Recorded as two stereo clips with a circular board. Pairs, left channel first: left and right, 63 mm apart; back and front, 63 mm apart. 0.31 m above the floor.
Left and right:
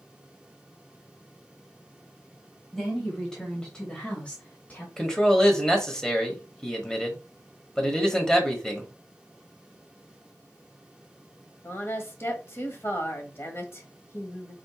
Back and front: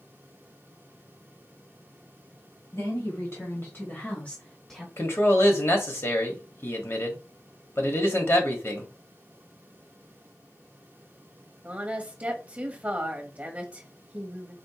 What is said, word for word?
Then he returned to the house. Control is necessary, he admitted, but it isn't everything. Gone a step too far, damn it, he murmured.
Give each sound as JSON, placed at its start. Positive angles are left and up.
{"t": 2.7, "sound": "a woman speaking", "azimuth_deg": 175, "distance_m": 1.9}
{"t": 5.0, "sound": "a man speaking", "azimuth_deg": 165, "distance_m": 1.3}
{"t": 11.6, "sound": "a woman speaking", "azimuth_deg": 60, "distance_m": 1.3}